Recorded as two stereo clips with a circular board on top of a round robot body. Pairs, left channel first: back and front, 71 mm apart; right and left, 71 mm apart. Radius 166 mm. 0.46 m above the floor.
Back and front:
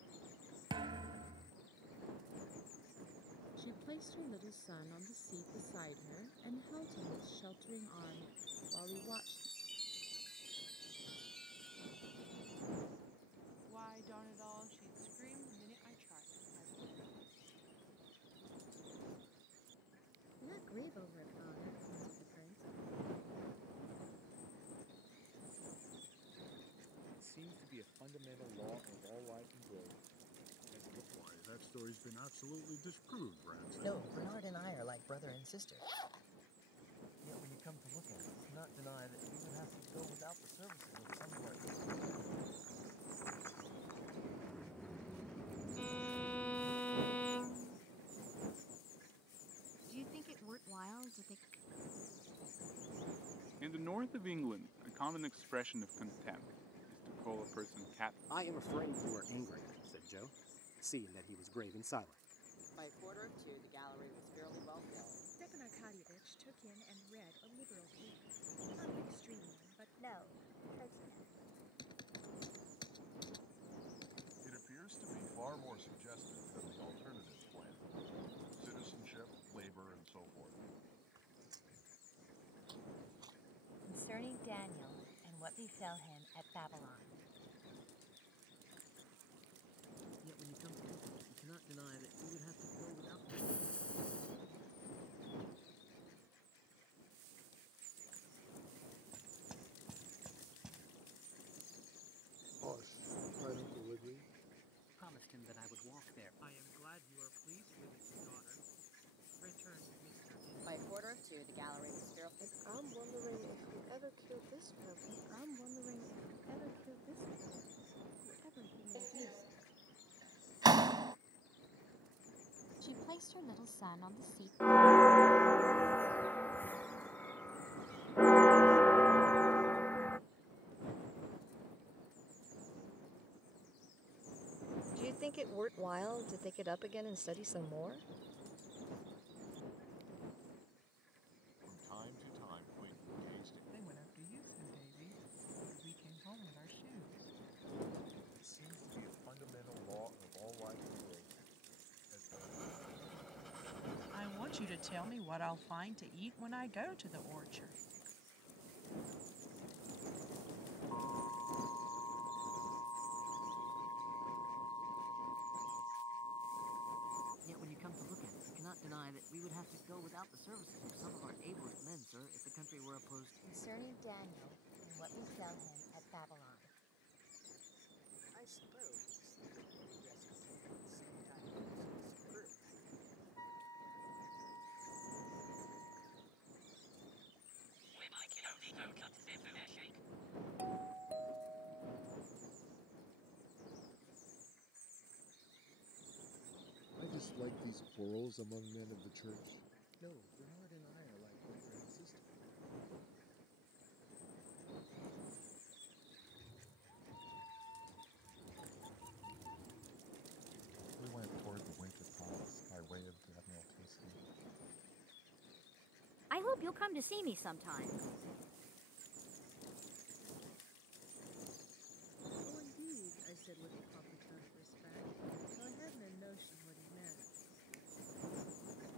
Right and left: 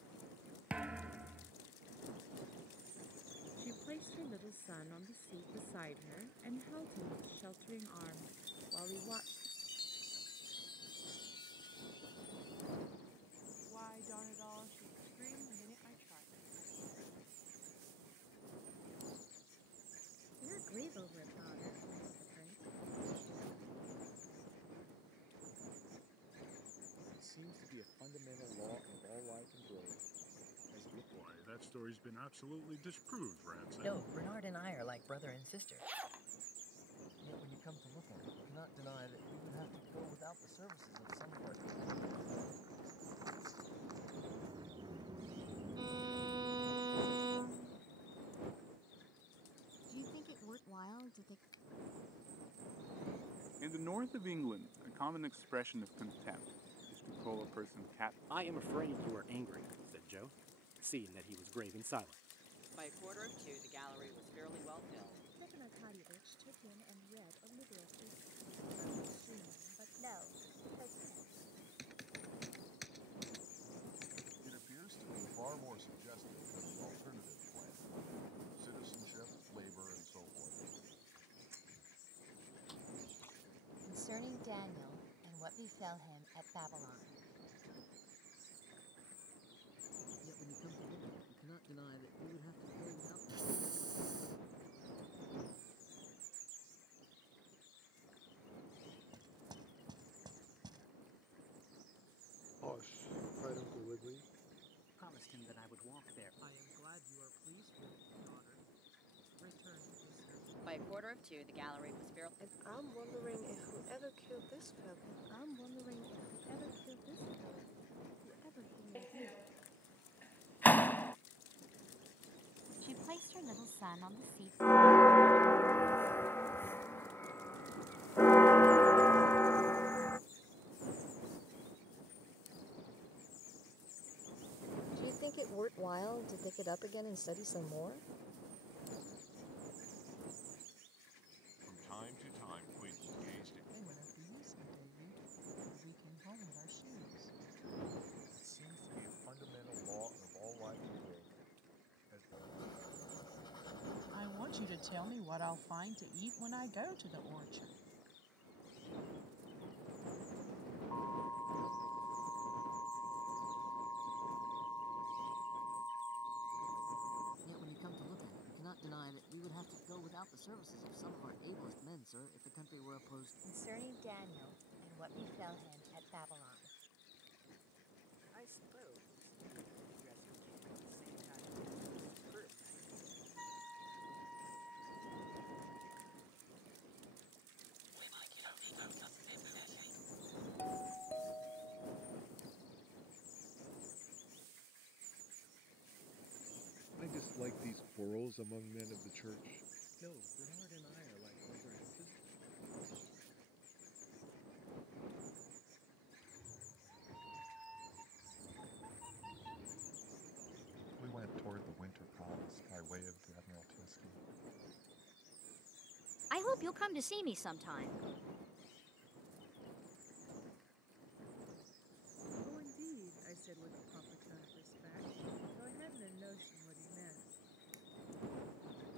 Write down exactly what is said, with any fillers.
She placed her little son on the seat beside her and held him with sheltering arm while he watched. Why, darn it all, she'd scream the minute I tried to, I said. Do not grieve over it, father, answered the prince. It seems to be a fundamental law of all life and growth. Why, that story's been absolutely disproved, Branson. No, Bernard and I are like brother and sister. Yet when you come to look at it, you cannot deny that we would have to go without the services of some of our Do you think it worthwhile to think? In the north of England, a common expression of contempt is to call a person cat. I am afraid you are angry, said Joe, seeing that he was grave and silent. By a quarter of two, the gallery was fairly well filled. Stepan Arkadyevich took in and read a liberal treatise. Not extreme, but no, coherent. It appears to me far more suggestive than the alternative plan. Citizenship, labor, and so forth. Concerning Daniel and what befell him at Babylon. Yet when you come to look at it, you cannot deny that we would have to go without them. Hush, cried Uncle Wiggily. Promised him that I would walk there. I am glad you are pleased with it, daughter. Returned Mister By a quarter of two, the gallery was filled. And I'm wondering if whoever killed this fellow. And I'm wondering if whoever killed this fellow, whoever he may be. She placed her little son on the seat. Do you think it worthwhile to pick it up again and study some more? From time to time, Twiggy gazed at. They went after you, said Davy, as we came home with our shoes. It seems to be a fundamental law of all life and growth. I want you to tell me what I'll find to eat when I go to the orchard. Yet when you come to look at it, you cannot deny that we would have to go without the services of some of our ablest men, sir, if the country were opposed. Concerning Daniel and what befell him at Babylon. I suppose that the dressing came at the same time as the superb I dislike these quarrels among men of the church. No, Bernard and I are like brother and sister. We went toward the Winter Palace by way of the Admiralty. I hope you'll come to see me sometime. Oh, indeed, I said with a proper tone of respect, though I hadn't a notion what he meant.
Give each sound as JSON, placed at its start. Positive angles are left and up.
{"t": 0.7, "sound": "a thud", "azimuth_deg": 15}
{"t": 3.6, "sound": "a woman speaking", "azimuth_deg": -155}
{"t": 8.5, "sound": "a chime", "azimuth_deg": -95}
{"t": 13.7, "sound": "a woman speaking", "azimuth_deg": -65}
{"t": 20.4, "sound": "a woman speaking", "azimuth_deg": 145}
{"t": 27.1, "sound": "a man speaking", "azimuth_deg": 55}
{"t": 31.1, "sound": "a man speaking", "azimuth_deg": 180}
{"t": 33.8, "sound": "a man speaking", "azimuth_deg": -160}
{"t": 35.8, "sound": "a zipper", "azimuth_deg": 160}
{"t": 37.2, "sound": "a man speaking", "azimuth_deg": -130}
{"t": 40.7, "sound": "a rattle", "azimuth_deg": 120}
{"t": 44.2, "sound": "a sliding door", "azimuth_deg": 100}
{"t": 45.8, "sound": "a violin", "azimuth_deg": 110}
{"t": 49.9, "sound": "a woman speaking", "azimuth_deg": -95}
{"t": 51.5, "sound": "a finger snap", "azimuth_deg": -115}
{"t": 53.6, "sound": "a man speaking", "azimuth_deg": 65}
{"t": 58.3, "sound": "a man speaking", "azimuth_deg": 145}
{"t": 62.8, "sound": "a woman speaking", "azimuth_deg": 175}
{"t": 65.4, "sound": "a woman speaking", "azimuth_deg": 80}
{"t": 70.0, "sound": "a woman speaking", "azimuth_deg": 125}
{"t": 71.8, "sound": "typing on a keyboard", "azimuth_deg": 180}
{"t": 74.4, "sound": "a man speaking", "azimuth_deg": 75}
{"t": 81.2, "sound": "footsteps", "azimuth_deg": 35}
{"t": 83.9, "sound": "a woman speaking", "azimuth_deg": 115}
{"t": 90.2, "sound": "a man speaking", "azimuth_deg": -85}
{"t": 93.3, "sound": "a hiss", "azimuth_deg": 105}
{"t": 99.1, "sound": "knocking", "azimuth_deg": 80}
{"t": 102.6, "sound": "a man speaking", "azimuth_deg": -25}
{"t": 105.0, "sound": "a man speaking", "azimuth_deg": -120}
{"t": 106.4, "sound": "a woman speaking", "azimuth_deg": 110}
{"t": 110.7, "sound": "a woman speaking", "azimuth_deg": 10}
{"t": 112.4, "sound": "a woman speaking", "azimuth_deg": -5}
{"t": 115.1, "sound": "a woman speaking", "azimuth_deg": -45}
{"t": 119.0, "sound": "a door slam", "azimuth_deg": -25}
{"t": 122.8, "sound": "a woman speaking", "azimuth_deg": 155}
{"t": 124.6, "sound": "a bell", "azimuth_deg": -130}
{"t": 135.0, "sound": "a woman speaking", "azimuth_deg": -75}
{"t": 141.7, "sound": "a man speaking", "azimuth_deg": -10}
{"t": 143.7, "sound": "a woman speaking", "azimuth_deg": 115}
{"t": 148.3, "sound": "a man speaking", "azimuth_deg": 135}
{"t": 152.3, "sound": "writing", "azimuth_deg": -90}
{"t": 154.1, "sound": "a woman speaking", "azimuth_deg": 85}
{"t": 160.9, "sound": "an alarm", "azimuth_deg": -150}
{"t": 167.4, "sound": "a man speaking", "azimuth_deg": -70}
{"t": 173.4, "sound": "a woman speaking", "azimuth_deg": 140}
{"t": 178.3, "sound": "a man speaking", "azimuth_deg": 35}
{"t": 183.4, "sound": "a flute", "azimuth_deg": 180}
{"t": 187.9, "sound": "whispering", "azimuth_deg": 80}
{"t": 190.6, "sound": "a doorbell", "azimuth_deg": -50}
{"t": 197.0, "sound": "a man speaking", "azimuth_deg": -160}
{"t": 200.0, "sound": "a man speaking", "azimuth_deg": -155}
{"t": 206.2, "sound": "a cat meowing", "azimuth_deg": 170}
{"t": 211.0, "sound": "a man speaking", "azimuth_deg": 170}
{"t": 216.3, "sound": "a woman speaking", "azimuth_deg": 10}
{"t": 222.4, "sound": "a woman speaking", "azimuth_deg": 140}
{"t": 227.7, "sound": "a finger snap", "azimuth_deg": 80}